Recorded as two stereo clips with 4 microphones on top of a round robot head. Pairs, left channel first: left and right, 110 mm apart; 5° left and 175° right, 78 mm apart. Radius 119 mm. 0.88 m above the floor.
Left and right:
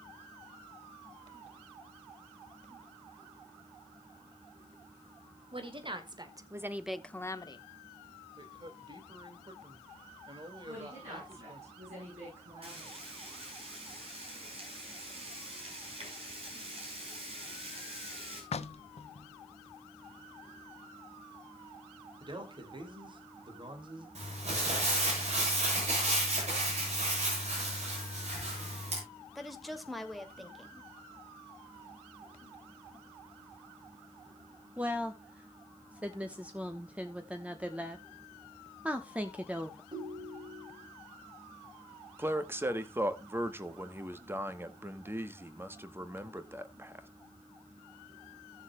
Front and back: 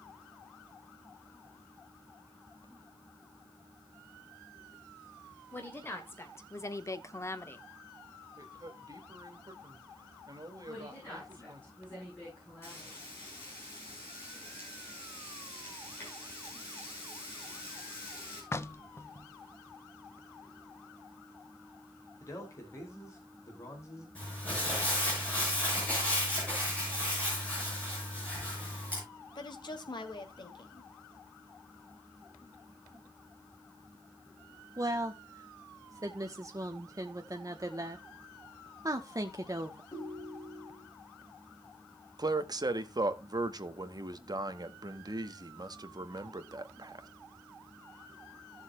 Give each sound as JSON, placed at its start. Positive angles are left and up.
{"t": 5.5, "sound": "a woman speaking", "azimuth_deg": -60, "distance_m": 2.5}
{"t": 8.4, "sound": "a man speaking", "azimuth_deg": -135, "distance_m": 2.0}
{"t": 10.7, "sound": "a woman speaking", "azimuth_deg": -65, "distance_m": 9.5}
{"t": 12.6, "sound": "frying", "azimuth_deg": -60, "distance_m": 5.0}
{"t": 18.5, "sound": "knocking", "azimuth_deg": 65, "distance_m": 0.8}
{"t": 22.2, "sound": "a man speaking", "azimuth_deg": -45, "distance_m": 2.5}
{"t": 24.1, "sound": "crumpling", "azimuth_deg": -70, "distance_m": 7.0}
{"t": 29.4, "sound": "a woman speaking", "azimuth_deg": 0, "distance_m": 2.0}
{"t": 34.8, "sound": "a woman speaking", "azimuth_deg": -165, "distance_m": 1.0}
{"t": 39.9, "sound": "a ringtone", "azimuth_deg": -45, "distance_m": 2.5}
{"t": 42.2, "sound": "a man speaking", "azimuth_deg": -155, "distance_m": 1.1}